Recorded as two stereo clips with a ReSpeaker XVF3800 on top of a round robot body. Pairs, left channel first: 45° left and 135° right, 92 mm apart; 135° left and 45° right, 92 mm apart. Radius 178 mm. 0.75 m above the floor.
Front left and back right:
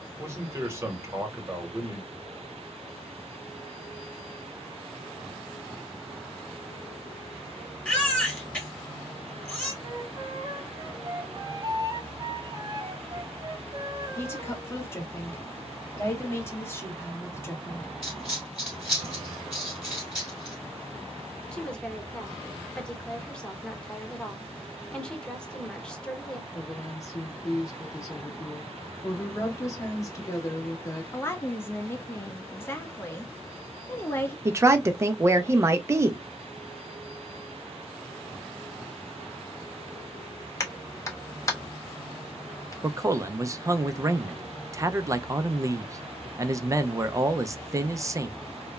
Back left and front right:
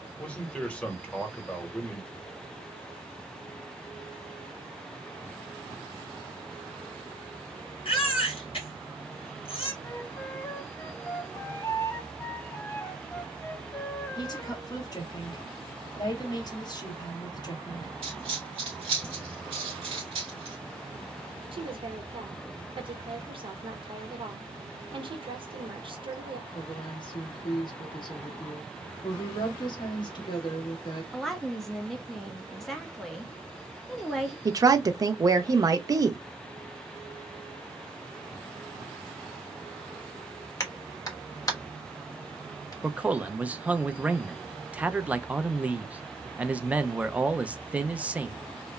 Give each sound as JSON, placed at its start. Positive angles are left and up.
{"t": 0.2, "sound": "a man speaking", "azimuth_deg": -160, "distance_m": 1.2}
{"t": 7.8, "sound": "a baby crying", "azimuth_deg": 125, "distance_m": 1.7}
{"t": 9.8, "sound": "a flute", "azimuth_deg": -165, "distance_m": 1.0}
{"t": 14.2, "sound": "a woman speaking", "azimuth_deg": 105, "distance_m": 1.2}
{"t": 18.0, "sound": "a dropped coin", "azimuth_deg": -55, "distance_m": 1.0}
{"t": 21.5, "sound": "a woman speaking", "azimuth_deg": -35, "distance_m": 1.0}
{"t": 26.5, "sound": "a woman speaking", "azimuth_deg": 100, "distance_m": 1.3}
{"t": 31.1, "sound": "a woman speaking", "azimuth_deg": 55, "distance_m": 0.9}
{"t": 34.5, "sound": "a woman speaking", "azimuth_deg": -85, "distance_m": 0.5}
{"t": 40.6, "sound": "a clap", "azimuth_deg": 90, "distance_m": 1.0}
{"t": 42.8, "sound": "a man speaking", "azimuth_deg": -110, "distance_m": 0.6}